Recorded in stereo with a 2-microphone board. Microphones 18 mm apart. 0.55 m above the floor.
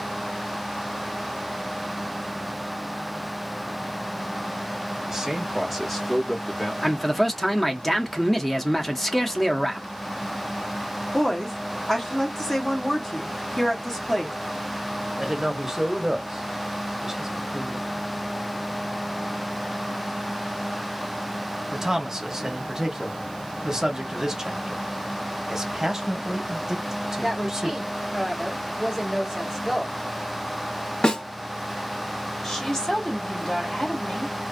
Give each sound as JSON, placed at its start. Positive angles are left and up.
{"t": 5.1, "sound": "a man speaking", "side_deg": -20, "distance_m": 1.0}
{"t": 6.8, "sound": "a man speaking", "side_deg": 10, "distance_m": 0.7}
{"t": 11.1, "sound": "a woman speaking", "side_deg": 15, "distance_m": 1.1}
{"t": 15.2, "sound": "a woman speaking", "side_deg": -25, "distance_m": 0.7}
{"t": 21.7, "sound": "a man speaking", "side_deg": -30, "distance_m": 0.9}
{"t": 27.2, "sound": "a woman speaking", "side_deg": 5, "distance_m": 1.4}
{"t": 31.0, "sound": "a snare drum", "side_deg": 50, "distance_m": 1.0}
{"t": 32.4, "sound": "a woman speaking", "side_deg": 40, "distance_m": 1.3}